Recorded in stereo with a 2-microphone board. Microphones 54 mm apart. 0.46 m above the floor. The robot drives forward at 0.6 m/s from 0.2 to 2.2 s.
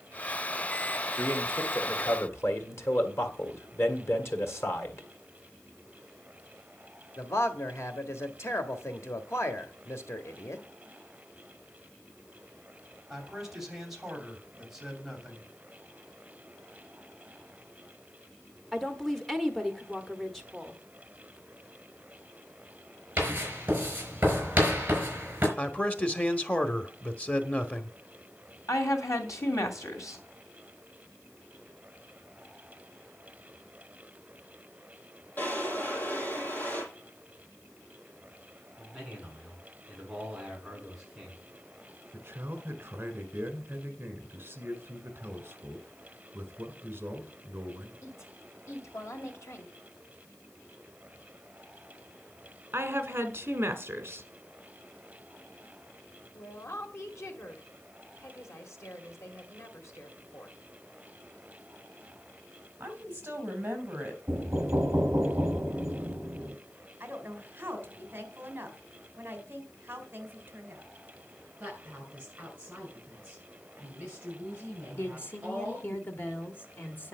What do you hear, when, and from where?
1.2 s a man speaking: 45° left (ahead or behind), 2 m; by 5.1 s 50° left (ahead or behind), 2 m
7.2 s a man speaking: 55° left (ahead or behind), 1.5 m
13.1 s a man speaking: 5° right (ahead or behind), 3 m
18.7 s a woman speaking: 5° left (ahead or behind), 1.1 m
23.2 s writing: 30° right (ahead or behind), 4.5 m
25.6 s a man speaking: 25° left (ahead or behind), 1.0 m
28.7 s a woman speaking: 70° left (ahead or behind), 2.5 m
35.4 s a drawer: 35° left (ahead or behind), 4 m
38.8 s a man speaking: 10° right (ahead or behind), 4.5 m
42.1 s a man speaking: 40° right (ahead or behind), 2 m
48.0 s a woman speaking: 60° left (ahead or behind), 2.5 m
52.7 s a woman speaking: 45° right (ahead or behind), 1.7 m
56.3 s a woman speaking: 60° left (ahead or behind), 2 m
62.8 s a woman speaking: 35° right (ahead or behind), 3 m
64.3 s knocking: 50° right (ahead or behind), 1.5 m
67.0 s a woman speaking: 35° right (ahead or behind), 2 m
71.6 s a woman speaking: 25° right (ahead or behind), 7 m
74.9 s a woman speaking: 40° left (ahead or behind), 1.7 m